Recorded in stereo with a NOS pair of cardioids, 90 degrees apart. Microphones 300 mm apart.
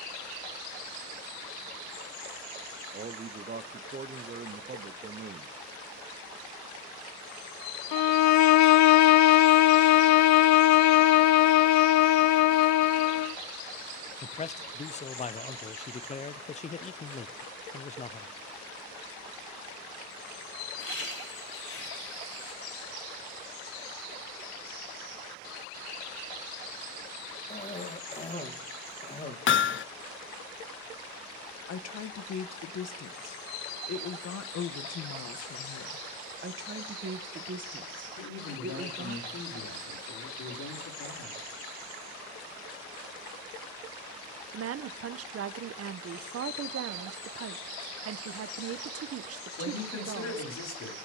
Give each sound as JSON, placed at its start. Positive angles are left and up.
{"t": 2.9, "sound": "a man speaking", "azimuth_deg": -30, "distance_m": 0.8}
{"t": 7.9, "sound": "a violin", "azimuth_deg": 70, "distance_m": 0.5}
{"t": 14.2, "sound": "a man speaking", "azimuth_deg": 25, "distance_m": 0.6}
{"t": 20.8, "sound": "laughter", "azimuth_deg": 50, "distance_m": 3.0}
{"t": 27.5, "sound": "a cough", "azimuth_deg": 25, "distance_m": 2.5}
{"t": 29.5, "sound": "hammering", "azimuth_deg": 45, "distance_m": 0.5}
{"t": 31.7, "sound": "a woman speaking", "azimuth_deg": 60, "distance_m": 1.4}
{"t": 36.4, "sound": "a woman speaking", "azimuth_deg": -40, "distance_m": 1.5}
{"t": 38.2, "sound": "a man speaking", "azimuth_deg": 60, "distance_m": 4.0}
{"t": 44.5, "sound": "a woman speaking", "azimuth_deg": -55, "distance_m": 0.9}
{"t": 49.6, "sound": "a man speaking", "azimuth_deg": 60, "distance_m": 4.5}